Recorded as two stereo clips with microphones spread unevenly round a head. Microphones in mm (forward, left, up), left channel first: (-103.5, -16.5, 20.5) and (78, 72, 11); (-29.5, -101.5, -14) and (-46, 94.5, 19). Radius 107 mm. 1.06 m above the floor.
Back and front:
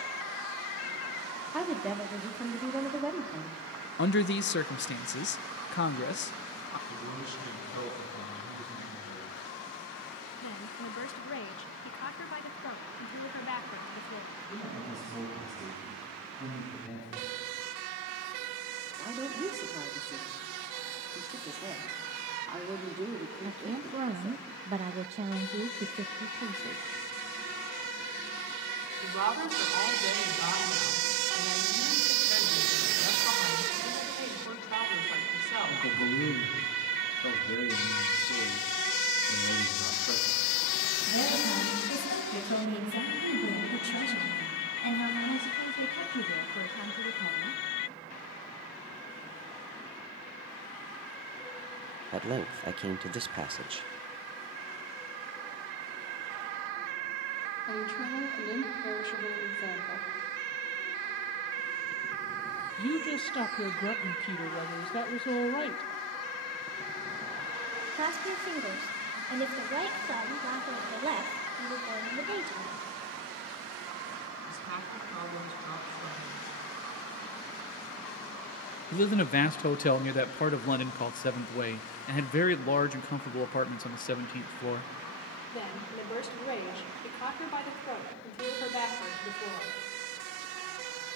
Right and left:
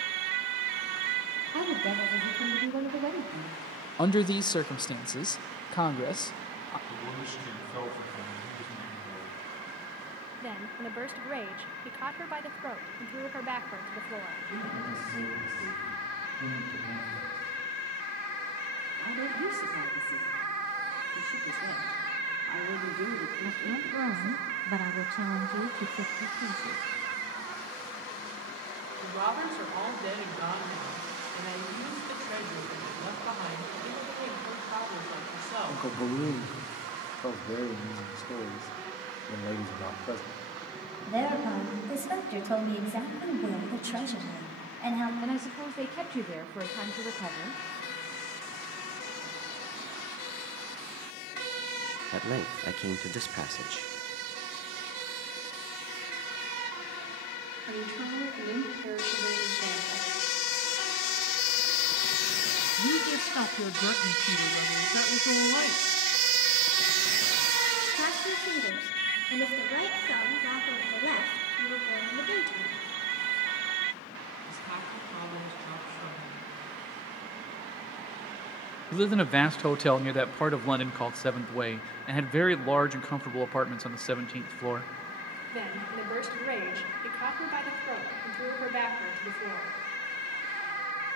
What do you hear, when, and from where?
1.5 s a woman speaking: 115° left, 1.7 m
4.0 s a man speaking: 140° right, 0.7 m
6.9 s a man speaking: 175° left, 6 m
10.4 s a woman speaking: straight behind, 0.8 m
14.5 s a man speaking: 115° left, 9 m
19.0 s a woman speaking: 100° left, 1.9 m
23.4 s a woman speaking: 80° left, 1.0 m
29.0 s a woman speaking: 45° left, 3.5 m
35.7 s a man speaking: 155° right, 2 m
41.1 s a woman speaking: 175° left, 8 m
45.2 s a woman speaking: 175° right, 1.4 m
52.1 s a man speaking: 80° left, 0.6 m
57.7 s a woman speaking: 135° left, 3 m
62.8 s a woman speaking: 85° right, 0.8 m
68.0 s a woman speaking: 40° right, 1.7 m
74.5 s a woman speaking: 50° left, 5.5 m
78.9 s a man speaking: 155° right, 0.6 m
85.5 s a woman speaking: 140° left, 3 m